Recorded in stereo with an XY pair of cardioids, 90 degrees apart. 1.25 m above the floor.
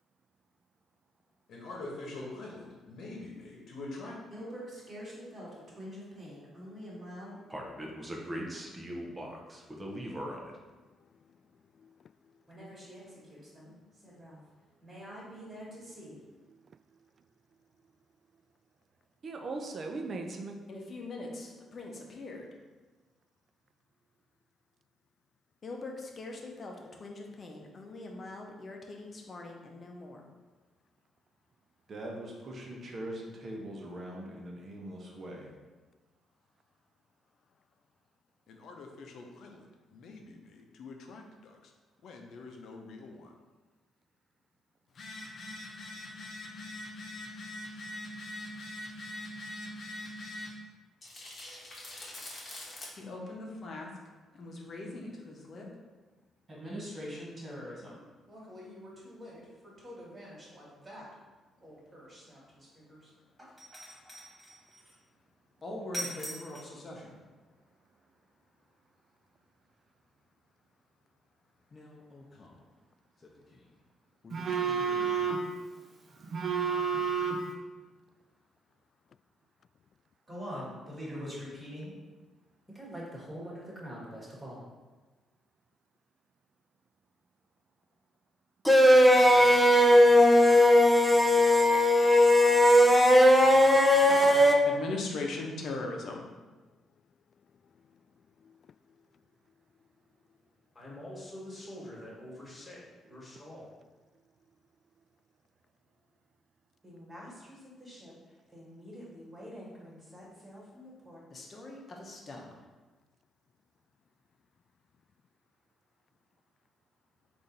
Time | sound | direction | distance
1.5 | a man speaking | 65° left | 1.0 m
4.3 | a woman speaking | 40° right | 1.7 m
7.5 | a man speaking | 25° right | 0.7 m
12.5 | a woman speaking | 20° right | 1.6 m
19.2 | a woman speaking | 50° right | 0.5 m
20.7 | a woman speaking | 45° left | 0.8 m
25.6 | a woman speaking | 40° left | 0.7 m
31.9 | a man speaking | 50° right | 0.8 m
38.5 | a man speaking | 70° left | 0.6 m
44.9 | a phone buzzing | 55° left | 0.8 m
51.0 | frying | 35° left | 1.1 m
53.0 | a woman speaking | 50° left | 0.9 m
56.5 | a woman speaking | 35° right | 1.9 m
58.3 | a woman speaking | 30° right | 1.7 m
63.4 | a doorbell | 10° right | 1.6 m
65.6 | a man speaking | 30° left | 1.1 m
71.7 | a man speaking | 30° left | 0.6 m
74.3 | a phone buzzing | 60° right | 0.6 m
80.3 | a man speaking | 35° right | 1.8 m
82.7 | a man speaking | 10° right | 1.4 m
88.7 | a shout | straight ahead | 0.7 m
94.7 | a woman speaking | 60° left | 0.7 m
100.8 | a man speaking | 25° left | 1.5 m
106.8 | a woman speaking | 35° right | 1.7 m
111.3 | a man speaking | 35° left | 0.9 m